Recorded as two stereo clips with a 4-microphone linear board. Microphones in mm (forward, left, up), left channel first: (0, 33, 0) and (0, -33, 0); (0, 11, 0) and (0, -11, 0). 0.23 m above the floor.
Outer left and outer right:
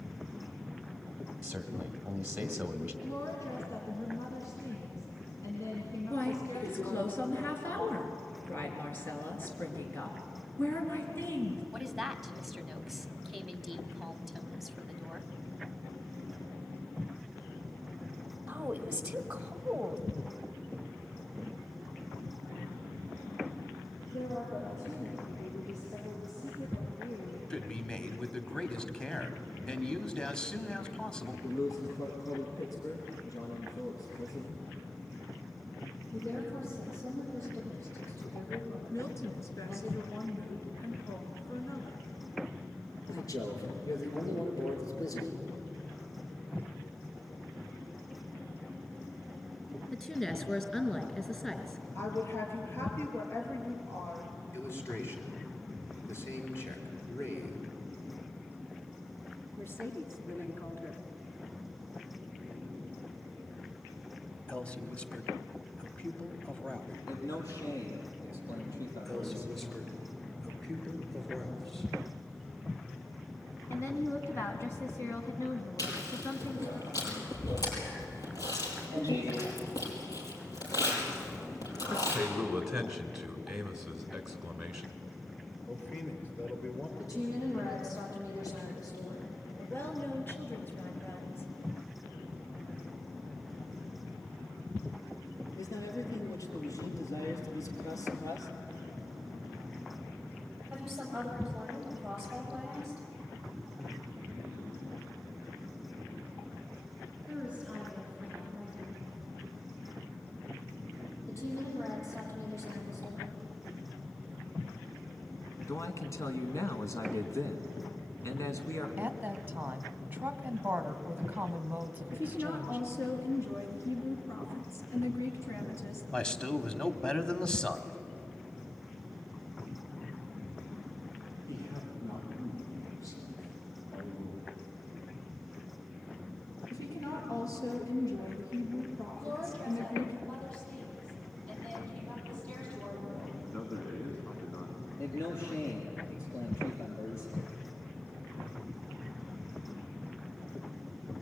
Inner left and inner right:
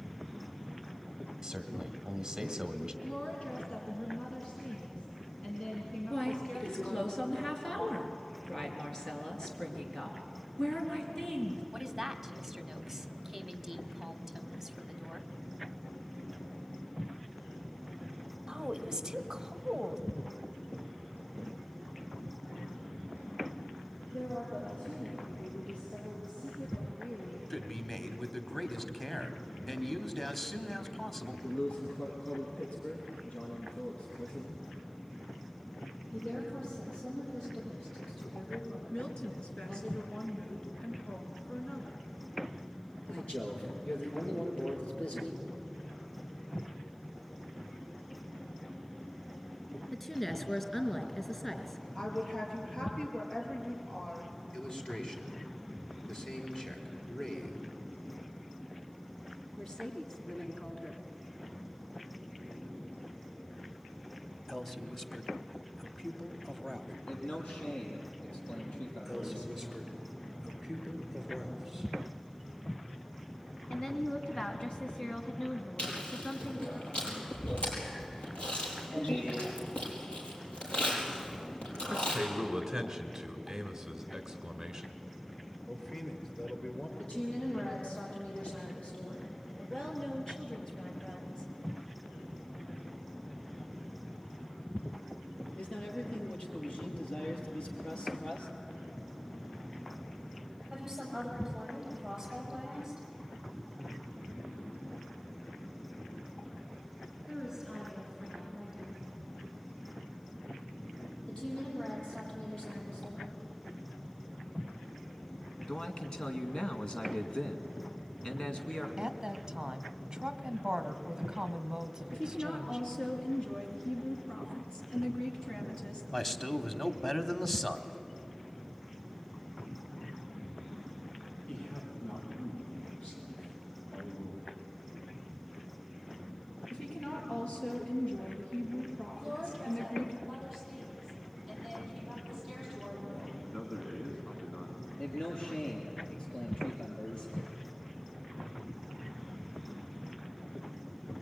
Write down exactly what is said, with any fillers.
Certainly. Only say so when we... Laura gets up and her mother sings, and then... Why, it's close on the half hour, cried Marcella, springing up. Where are my things? What is that, Mister Noakes? Came in deep, calm tones from the door. Oh, it was too cold. There are but two who discovered the secret of weary. Should be made with the greatest care and used as soon as possible. The Wilson Clark Club of Pittsburgh, John M. Phillips, listen. He therefore sent some of his witnesses to every one. Milton expected a one mood and called for another. Oh, Joe, you're the only one aboard that's busy. The two nests were as unlike as the sights. I would have you happy wherever you are. Illustration. The same check. Raved. Mercedes, women called her. Elsie whispered, a pupil of Ralph. With no shame, explained Chief. Elsie whispered, a pupil of Ralph's. And then he looked about just as Cyril had known the word for something Pay little attention to Amos's exclamation. Oh, Phoenix, that'll be wonderful. Two men were at stopped on either side of the store. A well-known children's ride runs. Is not everything which the regime desires to be suppressed suppressed? Have you some other employment in prospect, I asked? There is time for a friend, I think. The two men were at stopped on either side of the store. Though I can tell you now as I did then, and as we are... At that time, truck and barter were the common modes of exchange. He did not also enjoy the Hebrew prophets and the Greek dramatists. My stove is no better than the sun. He hath not If he cannot also enjoy the Hebrew prophets and the Greek... And then came up the stairs to our room. No, there is. They've no shame, exclaimed Chief Embers.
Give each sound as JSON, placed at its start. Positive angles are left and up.
{"t": 1.4, "sound": "a man speaking", "side_deg": -15, "distance_m": 1.6}
{"t": 3.0, "sound": "a woman speaking", "side_deg": 55, "distance_m": 2.5}
{"t": 6.1, "sound": "a woman speaking", "side_deg": 35, "distance_m": 3.5}
{"t": 11.7, "sound": "a woman speaking", "side_deg": -5, "distance_m": 1.3}
{"t": 18.5, "sound": "a woman speaking", "side_deg": -20, "distance_m": 1.1}
{"t": 24.1, "sound": "a woman speaking", "side_deg": 75, "distance_m": 6.0}
{"t": 27.5, "sound": "a man speaking", "side_deg": 10, "distance_m": 1.3}
{"t": 31.4, "sound": "a man speaking", "side_deg": 70, "distance_m": 3.0}
{"t": 36.1, "sound": "a woman speaking", "side_deg": 45, "distance_m": 7.5}
{"t": 38.9, "sound": "a woman speaking", "side_deg": 55, "distance_m": 3.5}
{"t": 43.1, "sound": "a man speaking", "side_deg": 75, "distance_m": 5.0}
{"t": 49.9, "sound": "a woman speaking", "side_deg": 10, "distance_m": 3.5}
{"t": 52.0, "sound": "a woman speaking", "side_deg": 40, "distance_m": 4.5}
{"t": 54.5, "sound": "a man speaking", "side_deg": 45, "distance_m": 5.0}
{"t": 59.5, "sound": "a woman speaking", "side_deg": 40, "distance_m": 2.5}
{"t": 64.5, "sound": "a man speaking", "side_deg": 20, "distance_m": 1.2}
{"t": 67.1, "sound": "a man speaking", "side_deg": 75, "distance_m": 6.0}
{"t": 69.0, "sound": "a man speaking", "side_deg": 5, "distance_m": 4.0}
{"t": 73.7, "sound": "a woman speaking", "side_deg": 50, "distance_m": 1.9}
{"t": 75.8, "sound": "chewing", "side_deg": 75, "distance_m": 7.0}
{"t": 81.9, "sound": "a man speaking", "side_deg": -10, "distance_m": 2.5}
{"t": 85.7, "sound": "a man speaking", "side_deg": 30, "distance_m": 3.5}
{"t": 87.0, "sound": "a woman speaking", "side_deg": 70, "distance_m": 9.5}
{"t": 89.6, "sound": "a woman speaking", "side_deg": 35, "distance_m": 4.0}
{"t": 95.6, "sound": "a man speaking", "side_deg": 65, "distance_m": 4.0}
{"t": 100.7, "sound": "a woman speaking", "side_deg": -5, "distance_m": 8.0}
{"t": 107.3, "sound": "a woman speaking", "side_deg": -15, "distance_m": 10.0}
{"t": 111.3, "sound": "a woman speaking", "side_deg": 50, "distance_m": 8.0}
{"t": 115.7, "sound": "a man speaking", "side_deg": 55, "distance_m": 2.0}
{"t": 119.0, "sound": "a woman speaking", "side_deg": -30, "distance_m": 1.3}
{"t": 122.1, "sound": "a woman speaking", "side_deg": 50, "distance_m": 2.5}
{"t": 126.1, "sound": "a man speaking", "side_deg": 15, "distance_m": 1.2}
{"t": 131.5, "sound": "a man speaking", "side_deg": 65, "distance_m": 6.5}
{"t": 136.7, "sound": "a woman speaking", "side_deg": 70, "distance_m": 4.5}
{"t": 139.2, "sound": "a woman speaking", "side_deg": 20, "distance_m": 9.5}
{"t": 143.4, "sound": "a man speaking", "side_deg": 30, "distance_m": 2.5}
{"t": 145.0, "sound": "a man speaking", "side_deg": 60, "distance_m": 5.0}